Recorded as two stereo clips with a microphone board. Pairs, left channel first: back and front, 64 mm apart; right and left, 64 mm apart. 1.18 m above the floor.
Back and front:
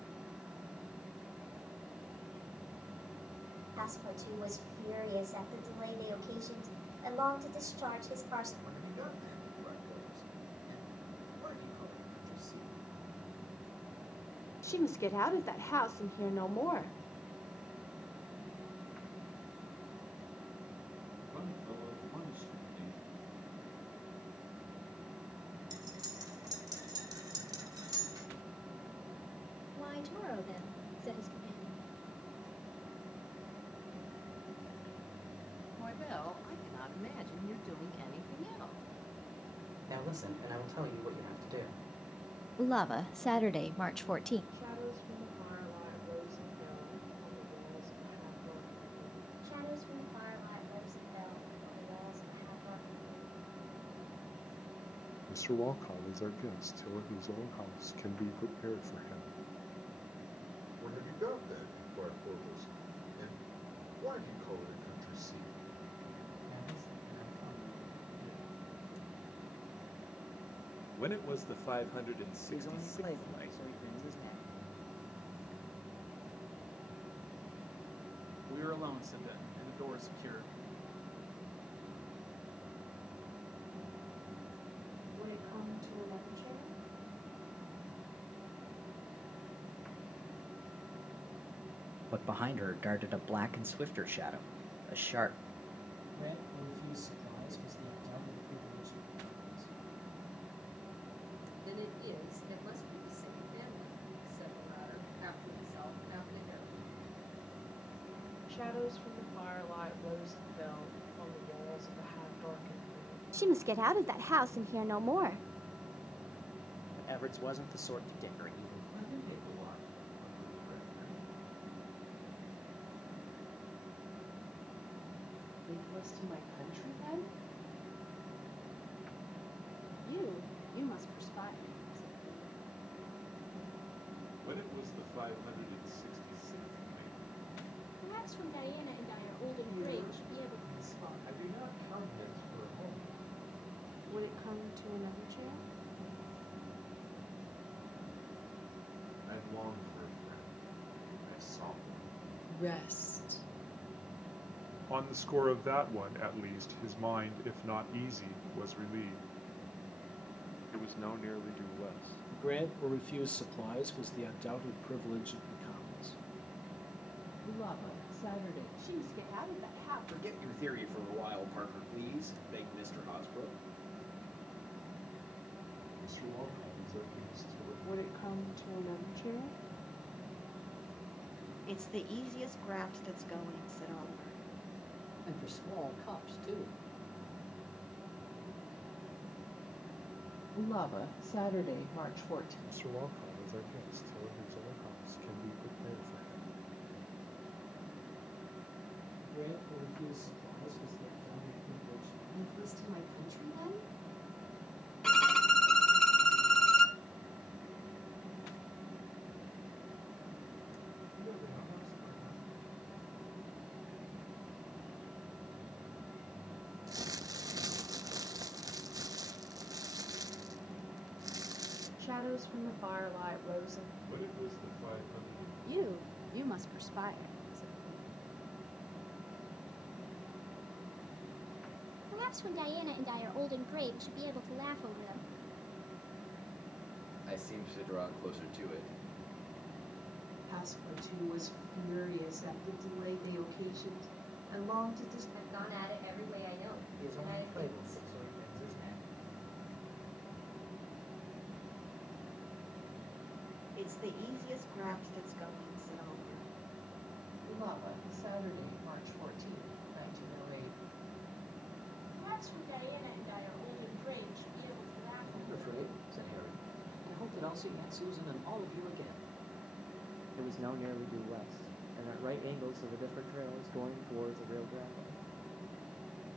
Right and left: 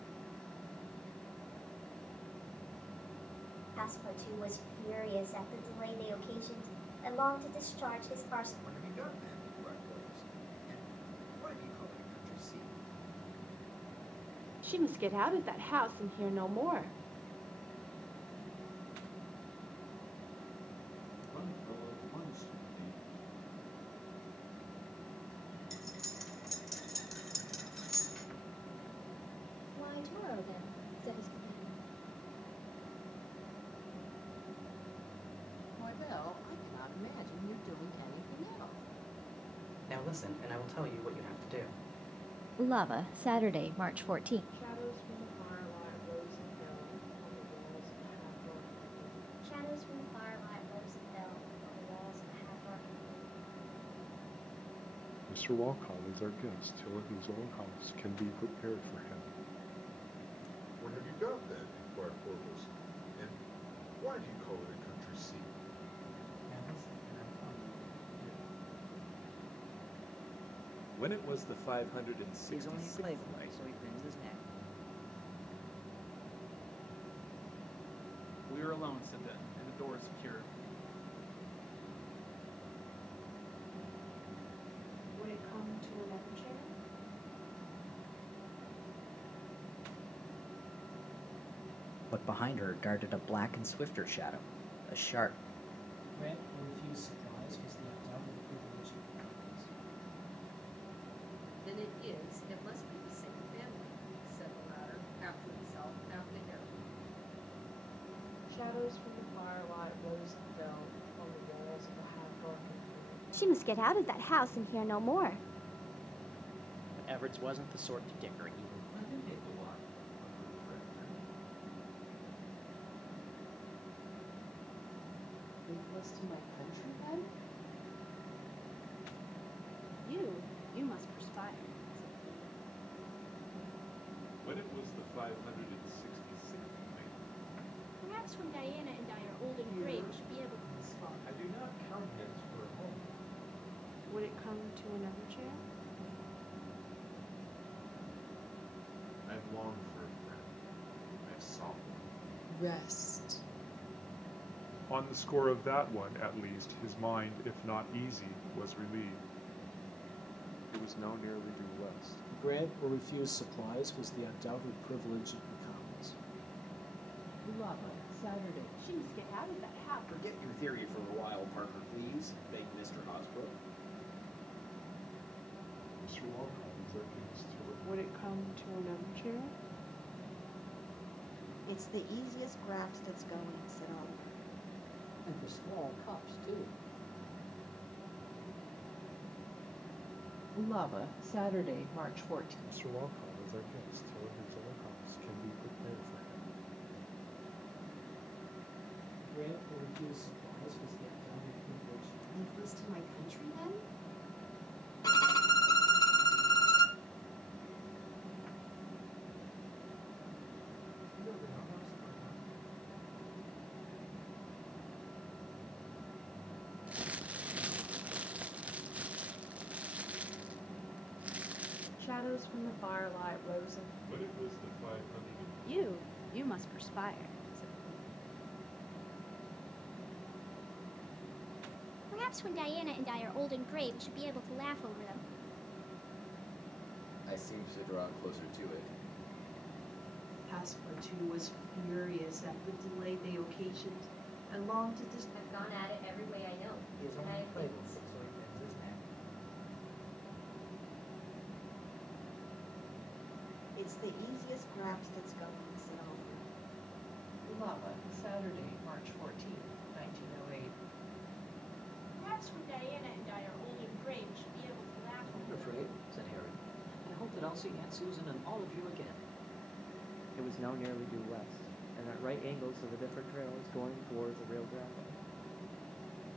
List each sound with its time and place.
3.8 s a woman speaking: 25° right, 7 m
8.6 s a man speaking: 10° left, 5 m
14.6 s a woman speaking: 150° left, 1.1 m
21.3 s a man speaking: 60° right, 4 m
25.7 s cutlery clinking: 5° right, 3 m
29.7 s a woman speaking: 85° right, 3.5 m
35.8 s a woman speaking: 105° right, 1.5 m
39.9 s a man speaking: straight ahead, 4 m
42.6 s a woman speaking: 110° left, 0.5 m
44.5 s a woman speaking: 30° right, 5 m
49.4 s a woman speaking: straight ahead, 6 m
55.3 s a man speaking: 155° right, 0.6 m
60.8 s a man speaking: 5° right, 5 m
66.5 s a man speaking: straight ahead, 8 m
71.0 s a man speaking: 135° right, 1.0 m
72.5 s a man speaking: 175° left, 0.9 m
78.5 s a man speaking: 30° right, 1.6 m
85.2 s a woman speaking: 15° right, 4.5 m
92.1 s a man speaking: 50° right, 1.0 m
96.0 s a man speaking: 5° right, 9.5 m
101.6 s a woman speaking: 10° left, 5 m
108.5 s a woman speaking: 90° right, 3.5 m
113.3 s a woman speaking: 40° right, 0.5 m
117.0 s a man speaking: 160° left, 1.0 m
118.9 s a man speaking: 5° left, 5.5 m
125.7 s a woman speaking: 65° right, 1.6 m
130.1 s a woman speaking: 160° right, 2 m
134.4 s a man speaking: 25° right, 3 m
138.0 s a woman speaking: 160° left, 1.2 m
139.6 s a woman speaking: 20° right, 8.5 m
141.2 s a man speaking: 15° right, 8 m
144.1 s a woman speaking: 15° left, 1.3 m
149.3 s a man speaking: 10° left, 5 m
152.5 s a woman speaking: 120° right, 2.5 m
154.9 s a man speaking: 40° right, 1.2 m
160.7 s a man speaking: 115° right, 0.7 m
162.3 s a man speaking: 110° right, 1.5 m
167.4 s a woman speaking: 140° right, 1.7 m
168.8 s a woman speaking: 30° right, 2.5 m
170.1 s a man speaking: 50° right, 3.5 m
176.0 s a man speaking: 20° right, 9 m
177.8 s a woman speaking: 160° right, 2.0 m
181.7 s a woman speaking: 105° right, 1.6 m
185.2 s a man speaking: 90° right, 3.5 m
190.6 s a woman speaking: 170° right, 1.2 m
192.7 s a man speaking: 40° left, 1.1 m
199.2 s a man speaking: 10° left, 4 m
202.3 s a woman speaking: 5° left, 7 m
205.0 s a violin: 100° right, 1.5 m
211.1 s a man speaking: 10° left, 9 m
216.9 s crumpling: 20° left, 0.5 m
222.0 s a woman speaking: 40° right, 2.0 m
224.1 s a man speaking: 10° left, 6 m
225.7 s a woman speaking: 15° right, 0.7 m
232.1 s a woman speaking: 5° right, 1.0 m
237.3 s a man speaking: 70° right, 3 m
240.5 s a woman speaking: 5° left, 5.5 m
245.3 s a woman speaking: 25° right, 6.5 m
247.0 s a man speaking: 45° right, 4.5 m
253.8 s a woman speaking: 55° right, 3.5 m
257.4 s a woman speaking: 10° right, 9 m
262.1 s a woman speaking: 10° right, 8.5 m
265.2 s a man speaking: 10° right, 3.5 m
270.4 s a man speaking: 20° right, 0.8 m